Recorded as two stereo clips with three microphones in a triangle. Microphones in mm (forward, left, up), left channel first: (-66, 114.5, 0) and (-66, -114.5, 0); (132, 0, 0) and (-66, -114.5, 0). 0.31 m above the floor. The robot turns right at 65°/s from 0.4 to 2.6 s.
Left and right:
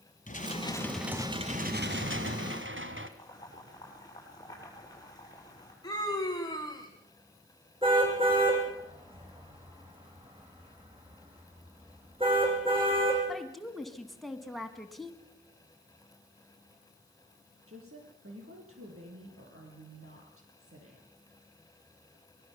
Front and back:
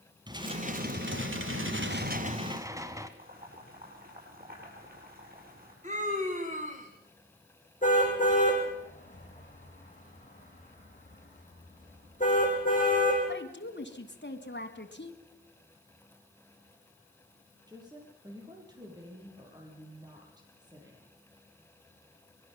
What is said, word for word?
You'd stay till after tea. Joseph, are you going to obey me or are you not?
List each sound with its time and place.
0.3 s dishes clattering: 140° left, 1.8 m; by 3.1 s 75° right, 1.8 m
3.2 s boiling: 165° left, 6.5 m
5.8 s a scream: 160° left, 2 m
7.8 s a car horn: 25° right, 7.5 m
13.3 s a woman speaking: straight ahead, 2.5 m
17.7 s a woman speaking: 80° right, 8 m